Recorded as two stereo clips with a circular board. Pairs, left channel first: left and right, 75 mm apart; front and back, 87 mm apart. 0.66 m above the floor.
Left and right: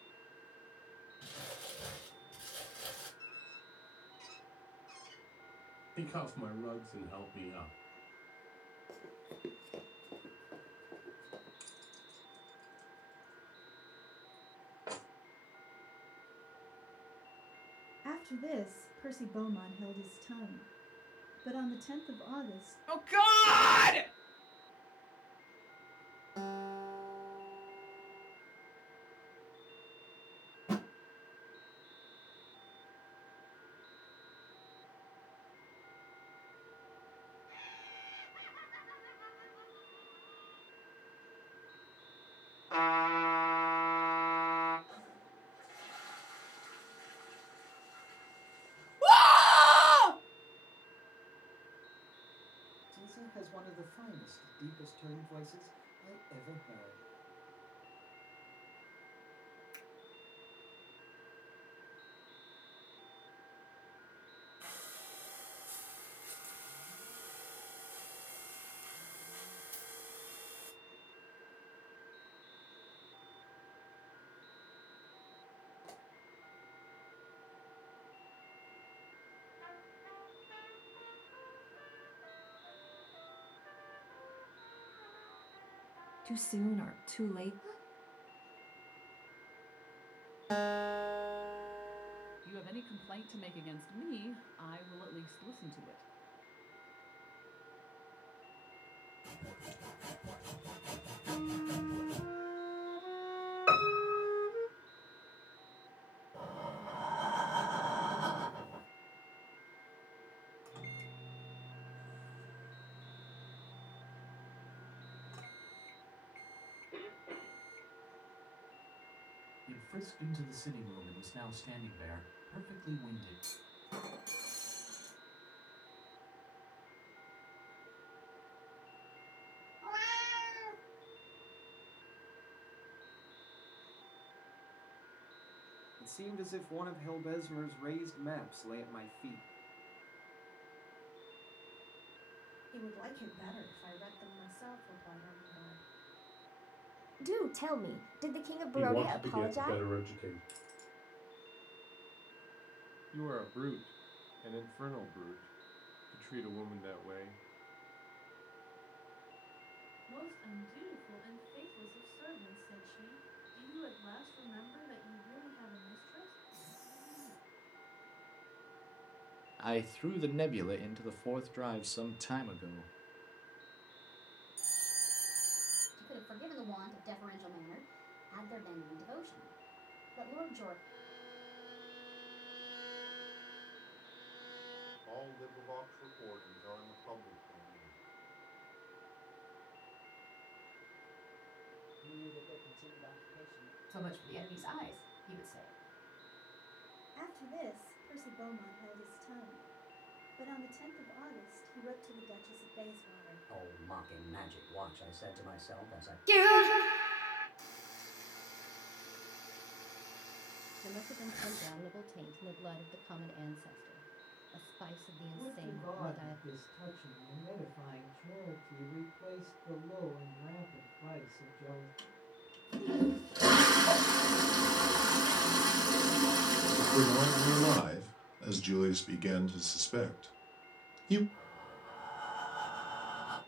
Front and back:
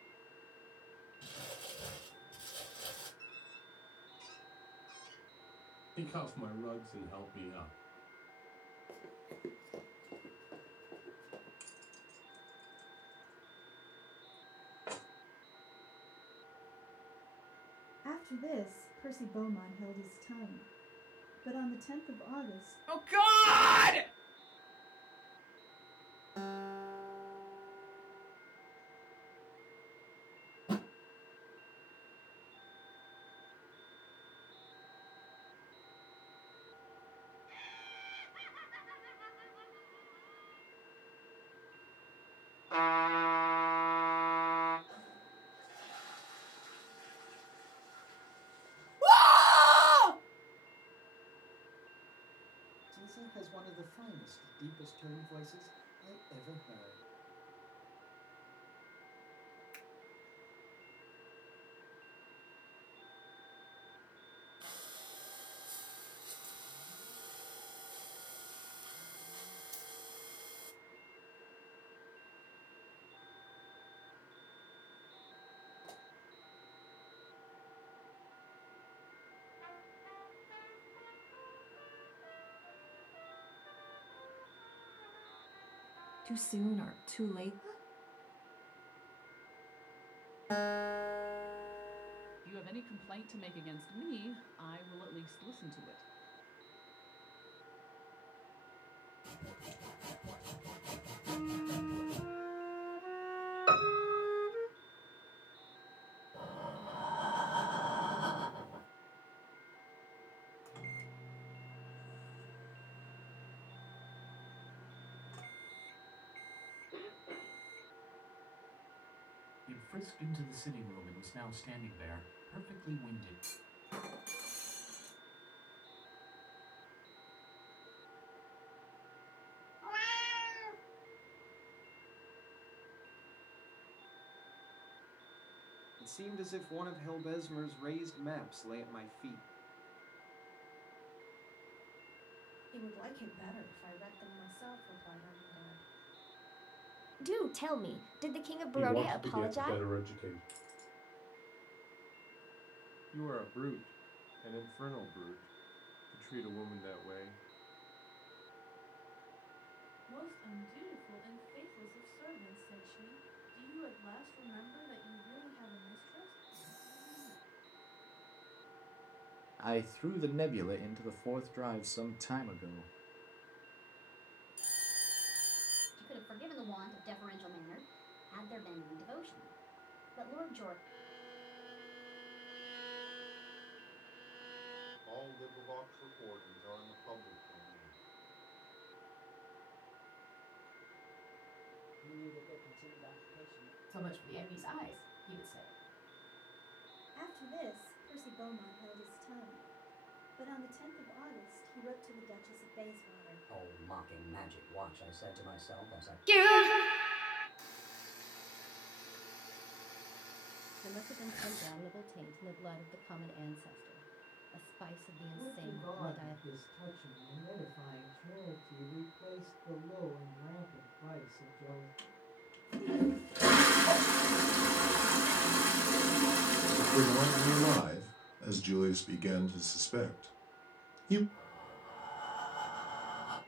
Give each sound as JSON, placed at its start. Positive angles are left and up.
{"t": 1.2, "sound": "crumpling", "azimuth_deg": 25, "distance_m": 4.5}
{"t": 3.2, "sound": "a squeak", "azimuth_deg": 35, "distance_m": 4.0}
{"t": 6.0, "sound": "a man speaking", "azimuth_deg": 30, "distance_m": 2.5}
{"t": 8.9, "sound": "running footsteps", "azimuth_deg": -120, "distance_m": 0.9}
{"t": 11.6, "sound": "keys jangling", "azimuth_deg": -125, "distance_m": 1.5}
{"t": 18.0, "sound": "a woman speaking", "azimuth_deg": -5, "distance_m": 0.8}
{"t": 22.9, "sound": "a shout", "azimuth_deg": 140, "distance_m": 0.8}
{"t": 26.4, "sound": "a guitar", "azimuth_deg": -120, "distance_m": 0.9}
{"t": 30.7, "sound": "a thud", "azimuth_deg": 35, "distance_m": 3.5}
{"t": 37.5, "sound": "laughter", "azimuth_deg": 80, "distance_m": 1.6}
{"t": 42.7, "sound": "a trumpet", "azimuth_deg": 45, "distance_m": 3.5}
{"t": 44.9, "sound": "a toilet flushing", "azimuth_deg": 40, "distance_m": 4.5}
{"t": 49.0, "sound": "a scream", "azimuth_deg": -170, "distance_m": 1.0}
{"t": 52.9, "sound": "a man speaking", "azimuth_deg": -140, "distance_m": 1.8}
{"t": 59.7, "sound": "a finger snap", "azimuth_deg": -105, "distance_m": 1.8}
{"t": 64.6, "sound": "breathing", "azimuth_deg": -155, "distance_m": 0.6}
{"t": 69.7, "sound": "a dropped coin", "azimuth_deg": 150, "distance_m": 0.7}
{"t": 75.8, "sound": "a pop", "azimuth_deg": 35, "distance_m": 3.5}
{"t": 79.6, "sound": "a trumpet", "azimuth_deg": 45, "distance_m": 3.0}
{"t": 86.2, "sound": "a woman speaking", "azimuth_deg": 50, "distance_m": 0.6}
{"t": 87.6, "sound": "a gasp", "azimuth_deg": -125, "distance_m": 1.5}
{"t": 90.5, "sound": "a guitar", "azimuth_deg": 15, "distance_m": 1.0}
{"t": 92.5, "sound": "a woman speaking", "azimuth_deg": 60, "distance_m": 0.7}
{"t": 99.2, "sound": "sawing", "azimuth_deg": 30, "distance_m": 3.5}
{"t": 101.3, "sound": "a flute", "azimuth_deg": 75, "distance_m": 1.1}
{"t": 103.7, "sound": "a piano", "azimuth_deg": -155, "distance_m": 1.9}
{"t": 106.3, "sound": "breathing", "azimuth_deg": 30, "distance_m": 3.5}
{"t": 110.7, "sound": "a microwave", "azimuth_deg": -50, "distance_m": 1.1}
{"t": 116.9, "sound": "a cough", "azimuth_deg": 25, "distance_m": 3.5}
{"t": 119.7, "sound": "a man speaking", "azimuth_deg": -115, "distance_m": 2.0}
{"t": 123.4, "sound": "a clunk", "azimuth_deg": -110, "distance_m": 1.6}
{"t": 129.8, "sound": "a cat meowing", "azimuth_deg": -75, "distance_m": 0.8}
{"t": 136.0, "sound": "a man speaking", "azimuth_deg": 105, "distance_m": 1.0}
{"t": 142.7, "sound": "a woman speaking", "azimuth_deg": 35, "distance_m": 3.0}
{"t": 147.2, "sound": "a woman speaking", "azimuth_deg": -95, "distance_m": 0.7}
{"t": 148.8, "sound": "a man speaking", "azimuth_deg": 45, "distance_m": 1.9}
{"t": 150.5, "sound": "keys jangling", "azimuth_deg": 55, "distance_m": 1.6}
{"t": 153.1, "sound": "a man speaking", "azimuth_deg": -40, "distance_m": 0.6}
{"t": 160.1, "sound": "a woman speaking", "azimuth_deg": 20, "distance_m": 4.5}
{"t": 166.5, "sound": "a zipper", "azimuth_deg": 45, "distance_m": 4.0}
{"t": 169.6, "sound": "a man speaking", "azimuth_deg": 180, "distance_m": 0.6}
{"t": 174.6, "sound": "a bell", "azimuth_deg": 110, "distance_m": 0.9}
{"t": 176.0, "sound": "a woman speaking", "azimuth_deg": -70, "distance_m": 1.4}
{"t": 180.8, "sound": "a violin", "azimuth_deg": -105, "distance_m": 1.6}
{"t": 185.1, "sound": "a man speaking", "azimuth_deg": 35, "distance_m": 2.0}
{"t": 192.0, "sound": "a man speaking", "azimuth_deg": 45, "distance_m": 2.0}
{"t": 193.9, "sound": "a woman speaking", "azimuth_deg": 35, "distance_m": 4.5}
{"t": 197.2, "sound": "a woman speaking", "azimuth_deg": -115, "distance_m": 1.8}
{"t": 203.5, "sound": "a man speaking", "azimuth_deg": 25, "distance_m": 3.0}
{"t": 206.3, "sound": "singing", "azimuth_deg": -105, "distance_m": 0.6}
{"t": 207.6, "sound": "a buzzer", "azimuth_deg": 50, "distance_m": 2.5}
{"t": 210.8, "sound": "a woman speaking", "azimuth_deg": -45, "distance_m": 0.7}
{"t": 215.3, "sound": "a man speaking", "azimuth_deg": 50, "distance_m": 2.5}
{"t": 222.0, "sound": "a toilet flushing", "azimuth_deg": -115, "distance_m": 2.0}
{"t": 226.8, "sound": "a man speaking", "azimuth_deg": -165, "distance_m": 1.2}
{"t": 231.3, "sound": "breathing", "azimuth_deg": 20, "distance_m": 4.0}